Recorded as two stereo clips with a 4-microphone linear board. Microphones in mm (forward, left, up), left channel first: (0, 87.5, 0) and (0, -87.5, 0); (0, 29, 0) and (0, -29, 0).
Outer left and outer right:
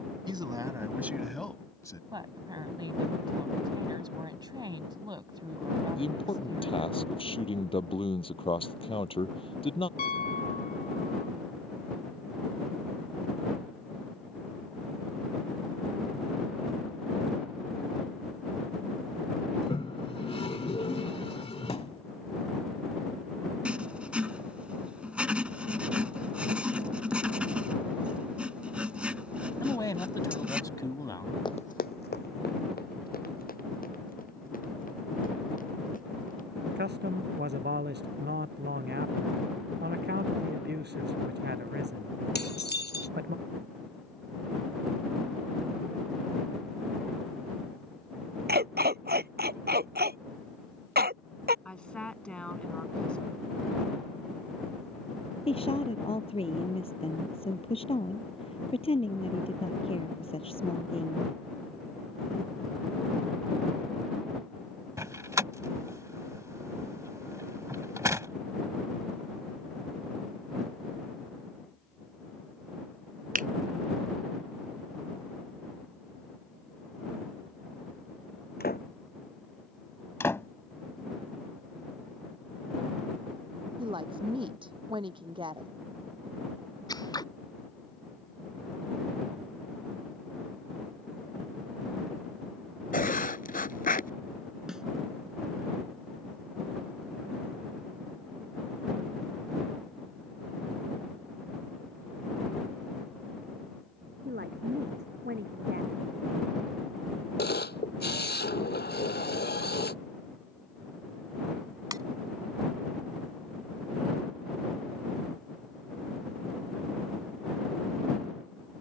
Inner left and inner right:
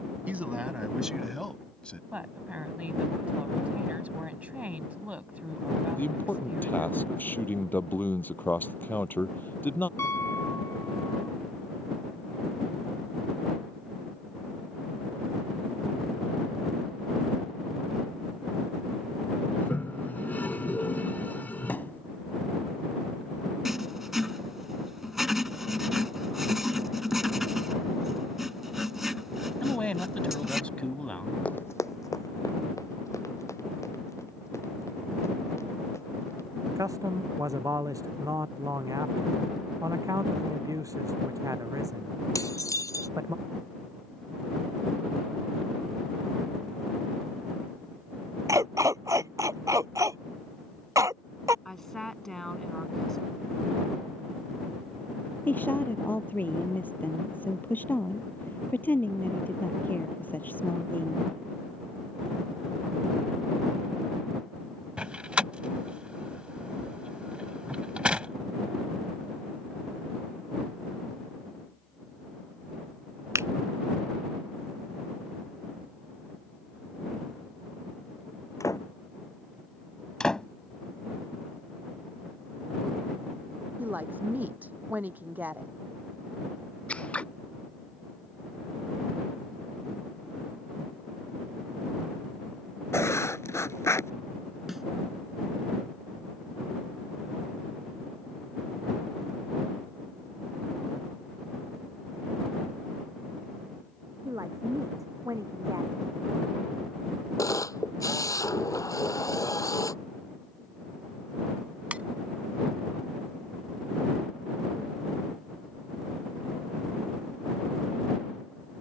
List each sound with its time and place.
0.3 s a man speaking: 30° right (ahead or behind); by 2.0 s 25° left (ahead or behind)
2.1 s a woman speaking: 25° right (ahead or behind)
6.0 s a man speaking: 35° left (ahead or behind)
10.0 s a piano: 55° left (ahead or behind)
19.6 s a toilet flushing: 35° left (ahead or behind)
21.7 s a thud: 35° left (ahead or behind)
23.6 s writing: 5° right (ahead or behind)
29.6 s a man speaking: 20° left (ahead or behind)
31.4 s running footsteps: 25° left (ahead or behind); by 36.5 s 55° left (ahead or behind)
36.7 s a man speaking: 85° right
42.4 s dishes clattering: 80° left
48.5 s a dog barking: 75° right (ahead or behind)
51.6 s a woman speaking: 5° left (ahead or behind)
55.5 s a woman speaking: 35° left (ahead or behind)
65.0 s a door slam: 20° right (ahead or behind)
73.3 s a finger snap: 60° right (ahead or behind)
78.6 s a door slam: 65° left (ahead or behind)
80.2 s a door slam: 15° left (ahead or behind)
83.8 s a woman speaking: 30° right (ahead or behind)
86.9 s scissors: 25° left (ahead or behind)
92.9 s writing: 55° left (ahead or behind)
94.7 s a snare drum: 5° right (ahead or behind)
104.2 s a woman speaking: 85° right
107.4 s a camera shutter: 80° left
111.9 s a ringtone: 25° right (ahead or behind)